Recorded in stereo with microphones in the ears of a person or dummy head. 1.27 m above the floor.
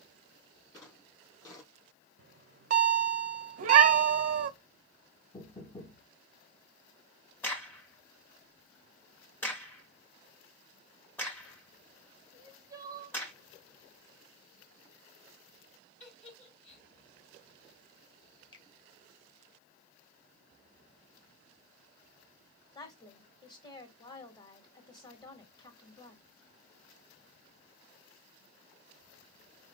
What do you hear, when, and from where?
0.7 s footsteps: 20° left (ahead or behind), 3 m
2.2 s a bell: 50° right (ahead or behind), 0.9 m
3.6 s a cat meowing: 45° right (ahead or behind), 1.0 m
5.3 s knocking: 25° left (ahead or behind), 1.1 m
7.4 s a crack: 15° left (ahead or behind), 1.1 m
12.3 s crying: 15° right (ahead or behind), 0.7 m
16.0 s a giggle: 40° left (ahead or behind), 3.5 m
18.5 s a finger snap: 25° left (ahead or behind), 2 m
22.8 s a woman speaking: 25° left (ahead or behind), 1.4 m